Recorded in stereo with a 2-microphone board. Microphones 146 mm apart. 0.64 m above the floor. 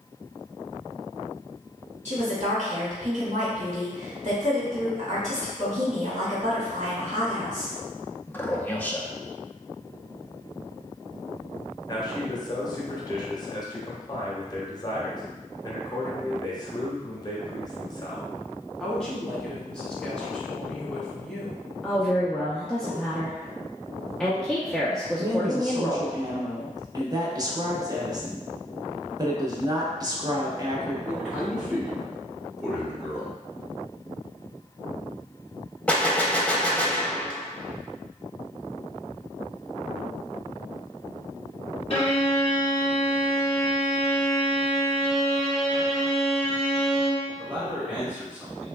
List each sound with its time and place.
2.0 s a woman speaking: 50° right (ahead or behind), 1.3 m
8.3 s a man speaking: 15° left (ahead or behind), 0.5 m
11.9 s a man speaking: 30° left (ahead or behind), 0.8 m
18.8 s a woman speaking: 5° left (ahead or behind), 0.9 m
21.8 s a woman speaking: 5° left (ahead or behind), 0.6 m
25.2 s a woman speaking: 25° right (ahead or behind), 0.7 m
31.1 s a man speaking: 5° right (ahead or behind), 1.6 m
35.9 s a gunshot: 10° left (ahead or behind), 0.5 m
41.9 s a violin: 40° left (ahead or behind), 1.3 m
47.4 s a man speaking: 10° right (ahead or behind), 1.2 m